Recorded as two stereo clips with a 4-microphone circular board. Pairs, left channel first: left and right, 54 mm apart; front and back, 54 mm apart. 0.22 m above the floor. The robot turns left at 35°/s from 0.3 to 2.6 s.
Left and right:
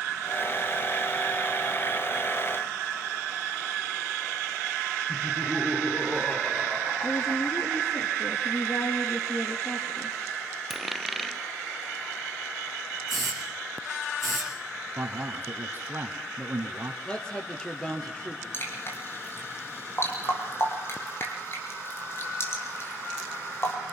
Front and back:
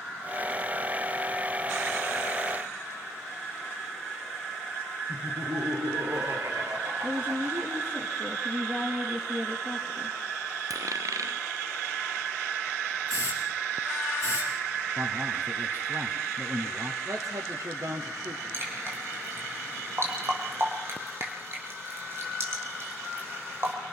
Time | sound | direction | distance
5.1 | laughter | 160° left | 6 m
7.0 | a woman speaking | 115° left | 4 m
10.7 | a dropped coin | straight behind | 0.6 m
13.1 | a hiss | 175° right | 8 m
15.0 | a man speaking | 135° right | 2.5 m
17.1 | a woman speaking | 165° left | 4 m
18.5 | dripping | 140° left | 7.5 m